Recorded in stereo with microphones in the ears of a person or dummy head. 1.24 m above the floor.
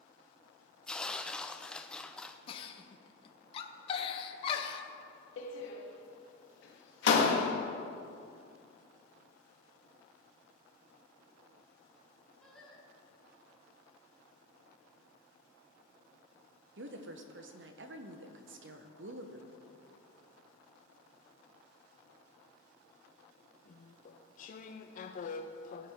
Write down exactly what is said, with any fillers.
You're the first person I ever knew that could scare a Boolooroo. Chewing apple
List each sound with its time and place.
0.9 s tearing paper: 5° left (ahead or behind), 0.5 m
2.5 s a giggle: 35° left (ahead or behind), 1.0 m
5.4 s a door slam: 75° left (ahead or behind), 1.6 m
12.4 s singing: 5° left (ahead or behind), 1.9 m
16.8 s a woman speaking: 65° right (ahead or behind), 0.9 m
23.6 s chewing: 45° left (ahead or behind), 0.8 m